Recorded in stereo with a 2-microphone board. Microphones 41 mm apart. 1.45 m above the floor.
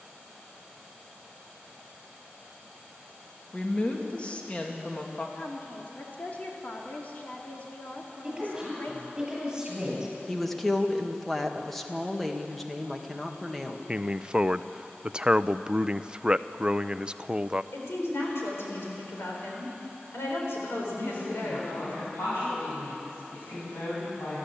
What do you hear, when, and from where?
3.5 s a woman speaking: 30° left (ahead or behind), 2.5 m
5.4 s a woman speaking: 45° left (ahead or behind), 3.5 m
8.2 s a woman speaking: 20° right (ahead or behind), 10 m
10.3 s a woman speaking: 5° left (ahead or behind), 1.7 m
13.9 s a man speaking: 20° right (ahead or behind), 0.5 m
17.7 s a woman speaking: 75° left (ahead or behind), 6 m
20.9 s a woman speaking: 75° left (ahead or behind), 8.5 m